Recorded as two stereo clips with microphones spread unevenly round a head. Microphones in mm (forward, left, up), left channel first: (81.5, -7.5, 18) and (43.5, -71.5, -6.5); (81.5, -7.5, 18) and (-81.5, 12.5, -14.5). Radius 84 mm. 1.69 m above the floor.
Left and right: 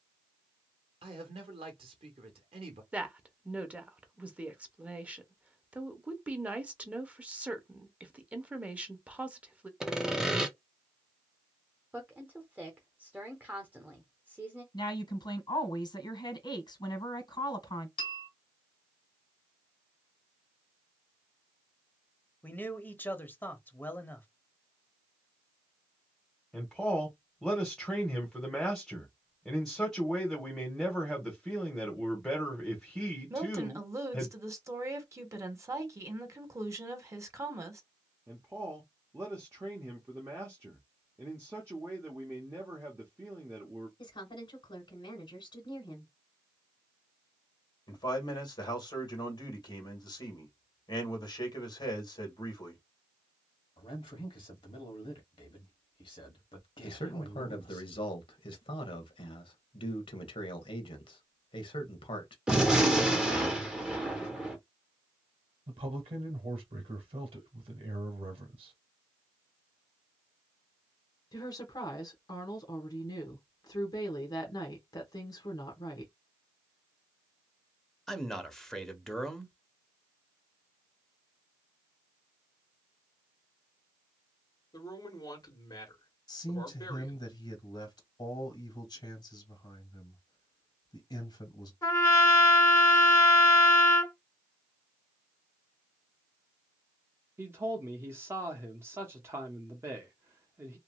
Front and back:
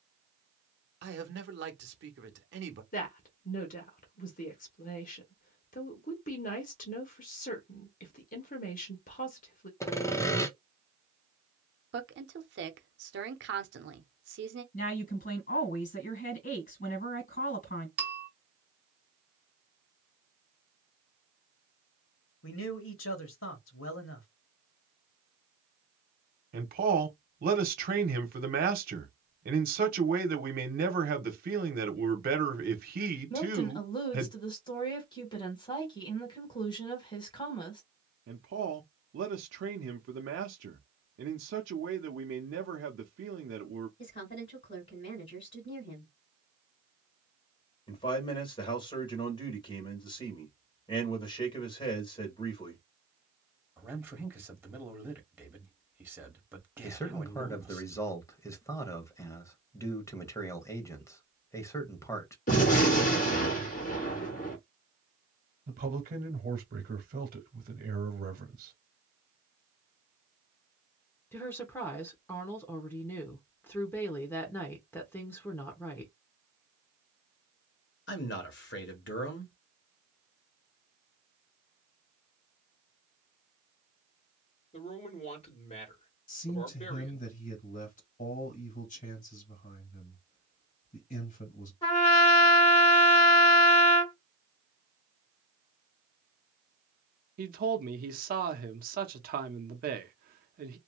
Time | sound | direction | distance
1.0 | a man speaking | 160° right | 0.8 m
2.9 | a woman speaking | 40° right | 1.0 m
9.8 | sawing | 10° right | 0.6 m
11.9 | a woman speaking | 150° left | 0.8 m
14.7 | a woman speaking | 35° left | 2 m
18.0 | a bell | 90° left | 0.9 m
22.4 | a man speaking | 5° right | 1.0 m
26.5 | a man speaking | 135° left | 1.0 m
33.3 | a woman speaking | 65° right | 1.3 m
38.3 | a man speaking | 160° left | 0.5 m
44.0 | a woman speaking | 45° left | 1.7 m
47.9 | a man speaking | 55° left | 1.6 m
53.8 | a man speaking | 95° left | 1.1 m
56.8 | a man speaking | 70° left | 0.9 m
62.5 | a gunshot | 30° right | 1.3 m
65.7 | a man speaking | 145° right | 1.2 m
71.3 | a woman speaking | 65° left | 0.8 m
78.1 | a man speaking | 25° right | 1.1 m
84.7 | a man speaking | 40° left | 1.7 m
86.3 | a man speaking | 35° left | 1.9 m
91.8 | a trumpet | 50° left | 2 m
97.4 | a man speaking | 160° left | 0.7 m